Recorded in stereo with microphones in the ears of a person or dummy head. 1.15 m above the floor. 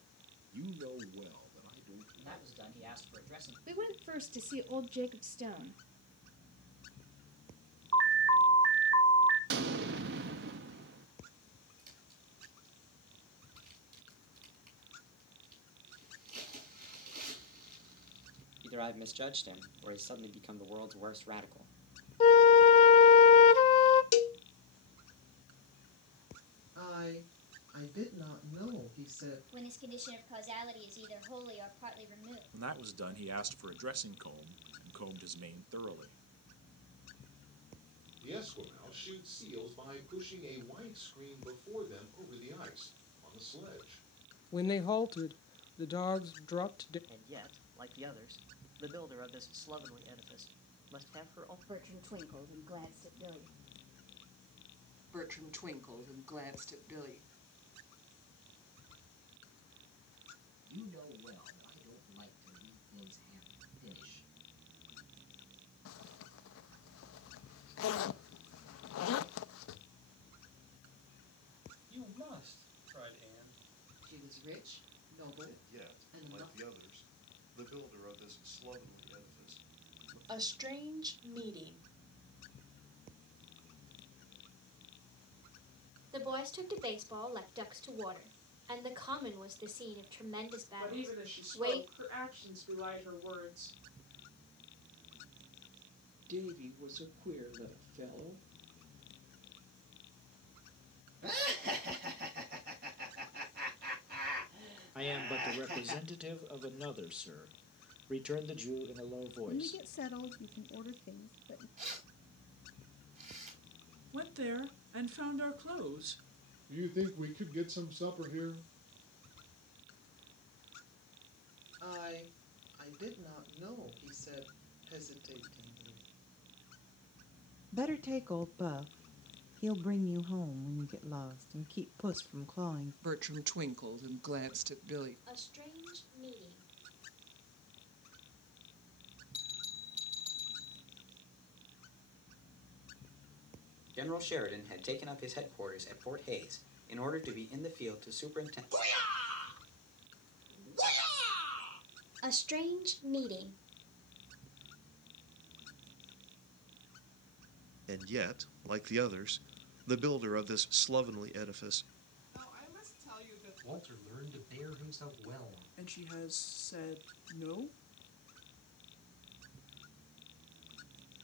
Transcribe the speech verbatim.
You know well that I don't... When that was done, he asked for a dressing. We went first to see old Jacob Stone. Either I've misjudged him, or he's suddenly become the world's worst radical. I... I did not know, he said. When his condition of causality is either wholly or partly removed. When that was done, he asked for a dressing comb and combed his mane thoroughly. The Esquimaux shoot seals by pushing a white screen before them over the ice on the sledge. When they halted, the dogs dropped down. And yet, like the others, the builder of this slovenly edifice must have her own... Bertram twinkled and glanced at Billy. Bertram twinkled and glanced at Billy. You know well that I don't like to leave things half-finished. You must, cried Anne. He was rich, noble, and yet, and like the others, the builder of this slovenly edifice. A strange meeting. The boys took to baseball like ducks to water. And the common was the scene of tremendous battles. But even as she spoke, Wait. her actions belied her words. Davy was a queer little fellow. I am but the representative of another, sir, returned the Jew in a low voice. When we get settled, you can order things, but... Went there and found our clothes. Do you think we could get some supper here? I... I did not know, he said, hesitatingly. Better take old Buff. He'll bring you home when you get lost and keep Puss from clawing. Bertram twinkled and glanced at Billy. A strange meeting. General Sheridan had taken up his headquarters at Fort Hays in order to be in the field to superintend... Booyah! Booyah! A strange meeting. And yet, like the others, the builder of this slovenly edifice... Now, I must tell you that... Walter learned to bear himself well. And she has said no?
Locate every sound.
0.5 s a man speaking: 55° right (ahead or behind), 1.0 m; by 3.2 s 60° right (ahead or behind), 2.5 m
2.2 s a man speaking: 55° right (ahead or behind), 6 m
3.7 s a woman speaking: 40° right (ahead or behind), 1.6 m
7.9 s an alarm: 75° right (ahead or behind), 1.3 m
9.5 s an explosion: 60° right (ahead or behind), 0.8 m
11.8 s a crack: 50° right (ahead or behind), 6 m
18.6 s a man speaking: 30° right (ahead or behind), 1.5 m
22.2 s a flute: 35° left (ahead or behind), 1.2 m
24.1 s a cowbell: 70° left (ahead or behind), 0.6 m
26.8 s a woman speaking: 60° right (ahead or behind), 3 m
29.5 s a woman speaking: 30° right (ahead or behind), 2.5 m
32.5 s a man speaking: 75° right (ahead or behind), 0.9 m
38.2 s a man speaking: 25° right (ahead or behind), 3.5 m
44.5 s a woman speaking: 20° left (ahead or behind), 0.5 m
47.1 s a man speaking: 15° right (ahead or behind), 1.4 m
51.7 s a woman speaking: 20° right (ahead or behind), 1.3 m
55.1 s a woman speaking: 10° right (ahead or behind), 2.5 m
60.7 s a man speaking: 70° right (ahead or behind), 9 m
65.8 s a zipper: 75° left (ahead or behind), 0.7 m
71.9 s a man speaking: 30° right (ahead or behind), 6 m
74.0 s a woman speaking: 70° right (ahead or behind), 2.5 m
75.5 s a man speaking: 60° right (ahead or behind), 3.5 m
80.3 s a woman speaking: 20° right (ahead or behind), 3 m
86.1 s a woman speaking: 20° right (ahead or behind), 3 m
90.8 s a woman speaking: 85° right, 3 m
96.3 s a woman speaking: 40° right (ahead or behind), 2 m
101.2 s laughter: 55° right (ahead or behind), 7 m
105.0 s a man speaking: 5° right (ahead or behind), 1.6 m
109.5 s a woman speaking: 50° left (ahead or behind), 0.8 m
111.8 s keys jangling: 35° right (ahead or behind), 4 m
114.1 s a woman speaking: 65° right (ahead or behind), 1.7 m
116.7 s a man speaking: 45° right (ahead or behind), 1.4 m
121.8 s a woman speaking: 40° right (ahead or behind), 3 m
127.7 s a woman speaking: 10° right (ahead or behind), 0.5 m
133.0 s a woman speaking: 60° right (ahead or behind), 0.9 m
135.3 s a woman speaking: 35° right (ahead or behind), 4 m
139.3 s a bell: 35° right (ahead or behind), 5.5 m
144.0 s a man speaking: 10° right (ahead or behind), 2.5 m
148.7 s a shout: 75° right (ahead or behind), 2.5 m
152.2 s a woman speaking: 50° right (ahead or behind), 2 m
157.9 s a man speaking: 60° right (ahead or behind), 0.6 m
162.3 s a woman speaking: 65° right (ahead or behind), 7 m
163.6 s a man speaking: 60° right (ahead or behind), 8.5 m
165.8 s a woman speaking: 55° left (ahead or behind), 1.4 m